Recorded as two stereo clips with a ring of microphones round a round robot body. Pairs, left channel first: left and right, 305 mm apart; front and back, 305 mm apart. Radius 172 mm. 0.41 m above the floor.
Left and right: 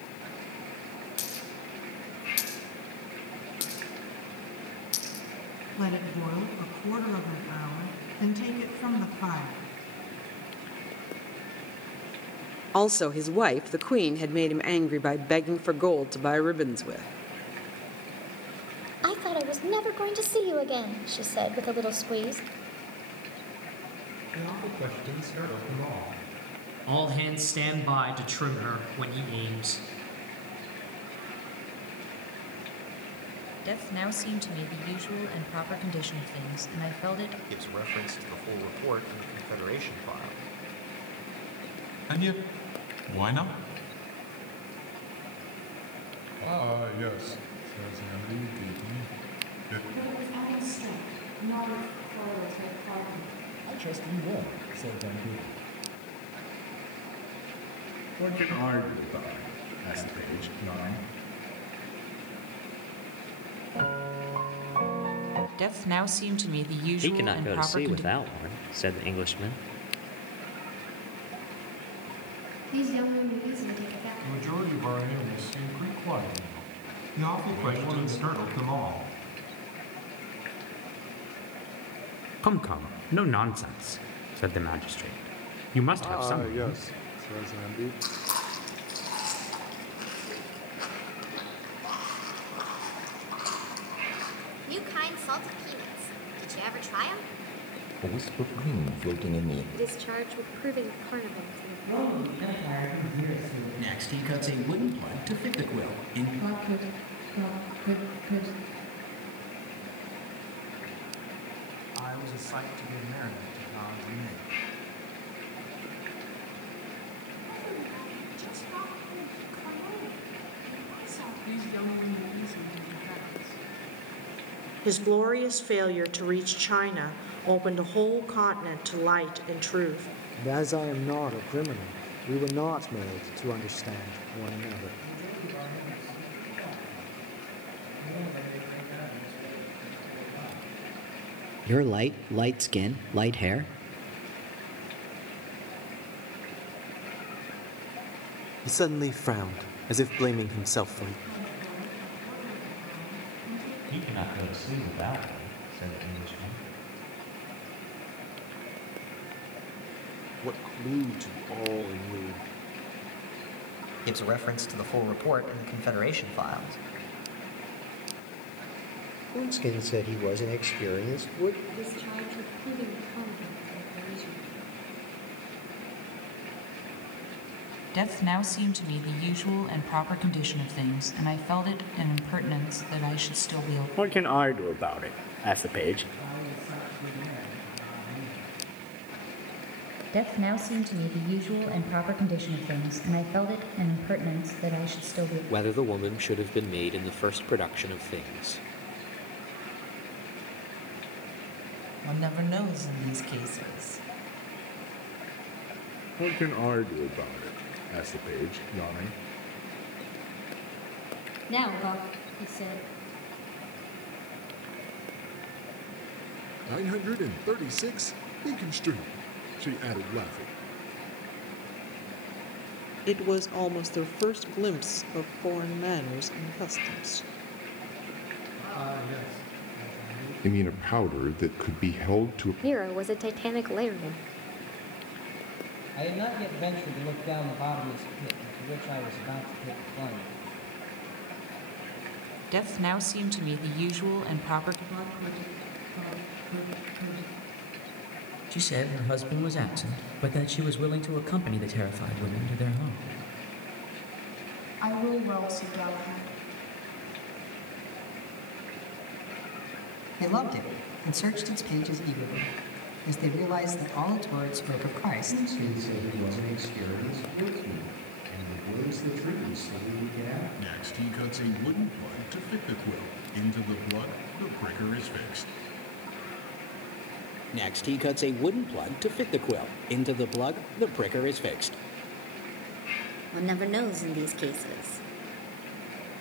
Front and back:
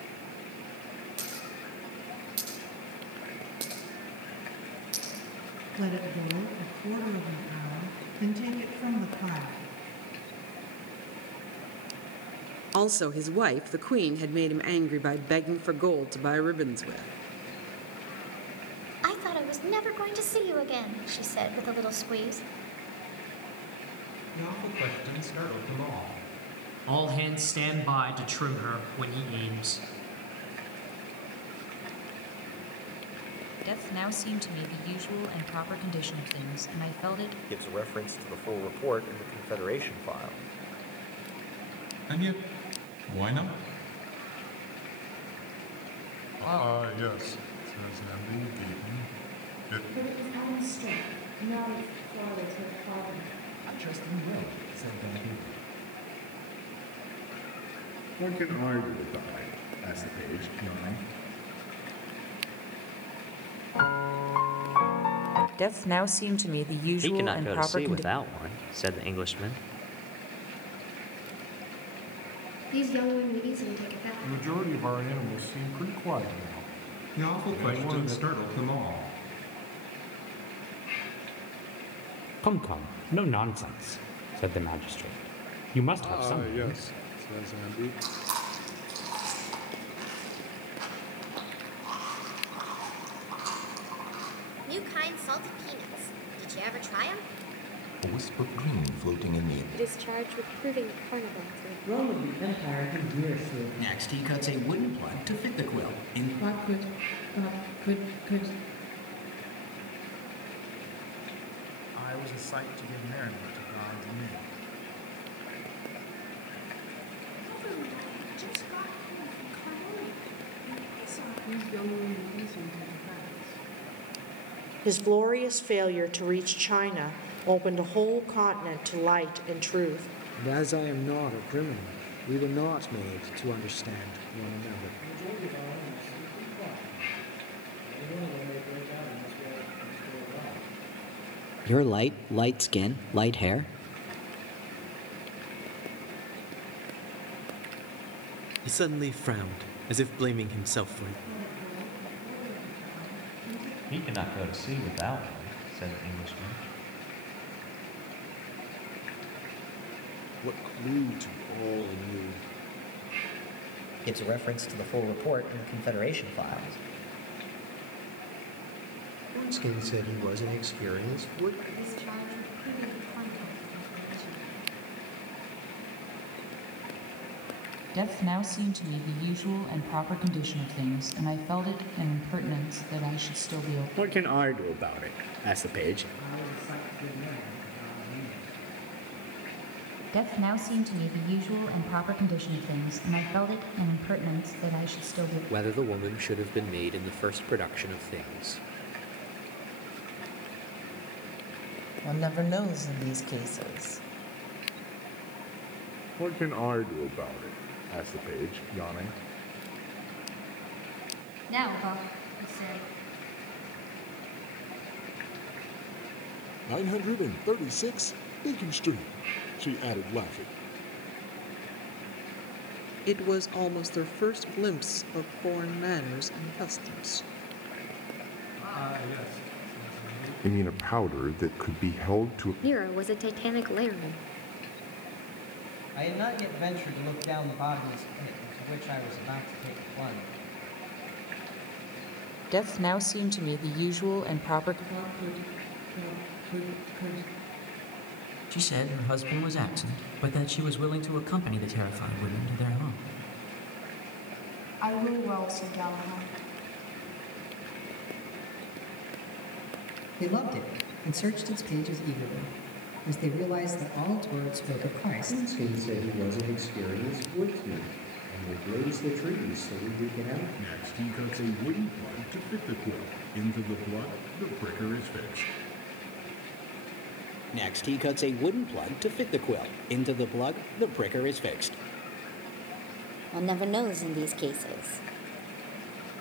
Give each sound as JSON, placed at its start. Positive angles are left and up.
{"t": 1.2, "sound": "a dropped coin", "azimuth_deg": 120, "distance_m": 4.0}
{"t": 5.8, "sound": "a woman speaking", "azimuth_deg": 115, "distance_m": 5.5}
{"t": 12.7, "sound": "a woman speaking", "azimuth_deg": 175, "distance_m": 0.9}
{"t": 19.0, "sound": "a woman speaking", "azimuth_deg": -165, "distance_m": 1.9}
{"t": 24.4, "sound": "a man speaking", "azimuth_deg": -30, "distance_m": 6.5}
{"t": 26.9, "sound": "a man speaking", "azimuth_deg": -140, "distance_m": 3.5}
{"t": 33.6, "sound": "a woman speaking", "azimuth_deg": 40, "distance_m": 1.8}
{"t": 37.5, "sound": "a man speaking", "azimuth_deg": -85, "distance_m": 1.7}
{"t": 42.1, "sound": "a man speaking", "azimuth_deg": 125, "distance_m": 3.5}
{"t": 46.4, "sound": "a man speaking", "azimuth_deg": -35, "distance_m": 3.0}
{"t": 49.9, "sound": "a woman speaking", "azimuth_deg": -125, "distance_m": 9.0}
{"t": 53.7, "sound": "a man speaking", "azimuth_deg": -155, "distance_m": 3.0}
{"t": 58.2, "sound": "a man speaking", "azimuth_deg": 60, "distance_m": 6.0}
{"t": 63.8, "sound": "a piano", "azimuth_deg": -20, "distance_m": 1.0}
{"t": 65.6, "sound": "a woman speaking", "azimuth_deg": -80, "distance_m": 1.4}
{"t": 67.0, "sound": "a man speaking", "azimuth_deg": 85, "distance_m": 1.0}
{"t": 72.7, "sound": "a woman speaking", "azimuth_deg": -45, "distance_m": 8.5}
{"t": 74.2, "sound": "a man speaking", "azimuth_deg": -95, "distance_m": 4.5}
{"t": 77.2, "sound": "a man speaking", "azimuth_deg": -55, "distance_m": 5.0}
{"t": 82.4, "sound": "a man speaking", "azimuth_deg": 60, "distance_m": 1.2}
{"t": 86.0, "sound": "a man speaking", "azimuth_deg": 20, "distance_m": 1.1}
{"t": 88.0, "sound": "chewing", "azimuth_deg": 155, "distance_m": 6.0}
{"t": 94.7, "sound": "a woman speaking", "azimuth_deg": -130, "distance_m": 2.0}
{"t": 98.0, "sound": "a man speaking", "azimuth_deg": 15, "distance_m": 1.7}
{"t": 99.7, "sound": "a woman speaking", "azimuth_deg": -120, "distance_m": 1.7}
{"t": 101.9, "sound": "a man speaking", "azimuth_deg": -100, "distance_m": 7.5}
{"t": 103.8, "sound": "a man speaking", "azimuth_deg": -40, "distance_m": 4.0}
{"t": 106.4, "sound": "a woman speaking", "azimuth_deg": -55, "distance_m": 7.0}
{"t": 111.9, "sound": "a man speaking", "azimuth_deg": -50, "distance_m": 3.0}
{"t": 117.4, "sound": "a woman speaking", "azimuth_deg": -55, "distance_m": 5.0}
{"t": 121.5, "sound": "a woman speaking", "azimuth_deg": 80, "distance_m": 5.5}
{"t": 124.8, "sound": "a woman speaking", "azimuth_deg": -125, "distance_m": 1.5}
{"t": 130.4, "sound": "a man speaking", "azimuth_deg": 20, "distance_m": 1.2}
{"t": 135.0, "sound": "a man speaking", "azimuth_deg": -70, "distance_m": 8.5}
{"t": 141.7, "sound": "a man speaking", "azimuth_deg": -50, "distance_m": 0.9}
{"t": 148.7, "sound": "a man speaking", "azimuth_deg": 165, "distance_m": 1.0}
{"t": 151.3, "sound": "a woman speaking", "azimuth_deg": -115, "distance_m": 5.5}
{"t": 153.9, "sound": "a man speaking", "azimuth_deg": -90, "distance_m": 4.0}
{"t": 160.4, "sound": "a man speaking", "azimuth_deg": -5, "distance_m": 1.2}
{"t": 164.1, "sound": "a man speaking", "azimuth_deg": 65, "distance_m": 2.5}
{"t": 169.3, "sound": "a man speaking", "azimuth_deg": 150, "distance_m": 2.5}
{"t": 171.7, "sound": "a woman speaking", "azimuth_deg": -160, "distance_m": 6.0}
{"t": 177.9, "sound": "a woman speaking", "azimuth_deg": 100, "distance_m": 3.5}
{"t": 184.0, "sound": "a man speaking", "azimuth_deg": 170, "distance_m": 1.3}
{"t": 186.2, "sound": "a man speaking", "azimuth_deg": -50, "distance_m": 7.5}
{"t": 190.1, "sound": "a woman speaking", "azimuth_deg": -145, "distance_m": 2.0}
{"t": 195.5, "sound": "a man speaking", "azimuth_deg": 140, "distance_m": 1.0}
{"t": 202.0, "sound": "a woman speaking", "azimuth_deg": -80, "distance_m": 2.5}
{"t": 206.2, "sound": "a man speaking", "azimuth_deg": 80, "distance_m": 0.8}
{"t": 211.5, "sound": "a woman speaking", "azimuth_deg": 160, "distance_m": 5.0}
{"t": 216.7, "sound": "a man speaking", "azimuth_deg": -60, "distance_m": 0.9}
{"t": 223.1, "sound": "a woman speaking", "azimuth_deg": 35, "distance_m": 0.9}
{"t": 228.6, "sound": "a man speaking", "azimuth_deg": -35, "distance_m": 5.5}
{"t": 230.4, "sound": "a man speaking", "azimuth_deg": 70, "distance_m": 0.9}
{"t": 232.6, "sound": "a woman speaking", "azimuth_deg": 0, "distance_m": 1.0}
{"t": 235.9, "sound": "a man speaking", "azimuth_deg": 15, "distance_m": 2.5}
{"t": 242.5, "sound": "a woman speaking", "azimuth_deg": -75, "distance_m": 1.2}
{"t": 244.9, "sound": "a woman speaking", "azimuth_deg": -120, "distance_m": 6.0}
{"t": 248.5, "sound": "a man speaking", "azimuth_deg": 35, "distance_m": 2.0}
{"t": 254.8, "sound": "a woman speaking", "azimuth_deg": 35, "distance_m": 4.5}
{"t": 260.2, "sound": "a man speaking", "azimuth_deg": 65, "distance_m": 4.5}
{"t": 265.3, "sound": "a man speaking", "azimuth_deg": -100, "distance_m": 9.5}
{"t": 270.6, "sound": "a man speaking", "azimuth_deg": 85, "distance_m": 5.0}
{"t": 277.5, "sound": "a man speaking", "azimuth_deg": 45, "distance_m": 1.0}
{"t": 283.3, "sound": "a woman speaking", "azimuth_deg": -115, "distance_m": 1.5}